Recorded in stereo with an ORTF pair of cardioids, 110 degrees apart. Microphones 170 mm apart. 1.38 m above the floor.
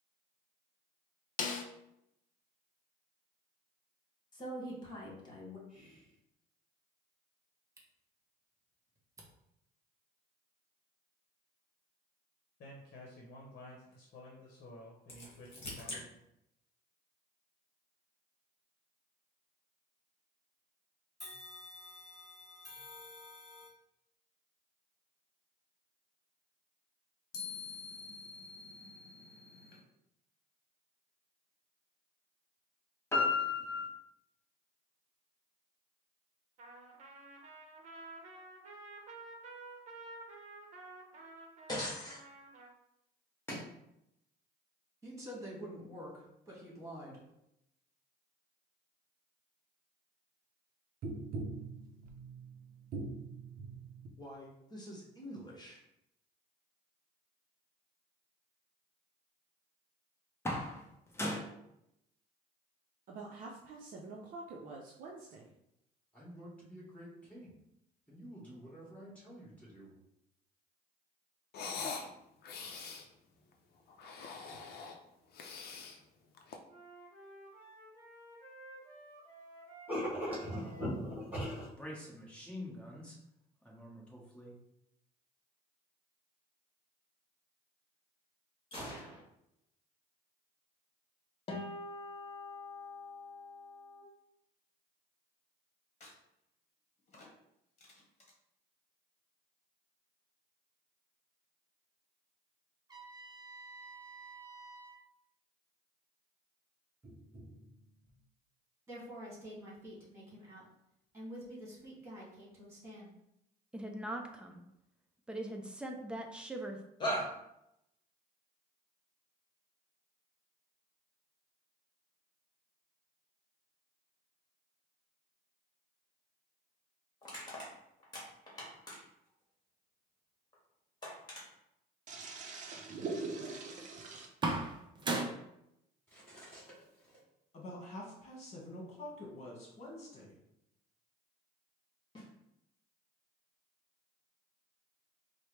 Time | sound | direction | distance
1.4 | a snare drum | 50° left | 0.5 m
4.3 | a woman speaking | 25° left | 1.9 m
5.7 | whispering | 5° right | 1.3 m
7.8 | a camera shutter | 20° right | 0.9 m
12.6 | a man speaking | 60° left | 0.9 m
15.1 | a crack | 35° left | 1.7 m
21.2 | a bell | straight ahead | 1.7 m
27.3 | a chime | 60° left | 1.0 m
33.1 | a piano | 15° left | 1.0 m
36.6 | a trumpet | 40° right | 0.9 m
41.7 | breaking glass | 25° left | 1.4 m
43.5 | chopping | 10° left | 1.8 m
45.0 | a woman speaking | 20° right | 1.8 m
51.0 | tapping | 55° right | 0.6 m
54.2 | a man speaking | 25° left | 1.1 m
60.5 | a door slam | 15° left | 0.7 m
63.1 | a woman speaking | 50° right | 0.6 m
66.1 | a man speaking | 10° left | 2 m
71.5 | breathing | 65° left | 0.6 m
76.7 | a flute | 10° left | 1.7 m
79.9 | writing | 10° right | 1.9 m
81.8 | a man speaking | 5° left | 1.2 m
88.7 | a gunshot | 30° left | 2.0 m
91.5 | a guitar | 35° left | 0.7 m
96.0 | a crack | 40° left | 1.3 m
102.9 | a trumpet | 20° right | 0.7 m
107.0 | tapping | 10° right | 1.0 m
108.9 | a woman speaking | 15° right | 2 m
113.7 | a woman speaking | 5° right | 0.6 m
117.0 | a shout | 25° left | 1.4 m
127.2 | crushing | 25° left | 1.6 m
132.1 | a toilet flushing | 45° right | 0.6 m
134.4 | a door slam | 25° right | 0.6 m
136.1 | cutlery clinking | 10° left | 1.8 m
137.5 | a woman speaking | 40° left | 1.4 m
142.2 | a snare drum | 25° left | 2.0 m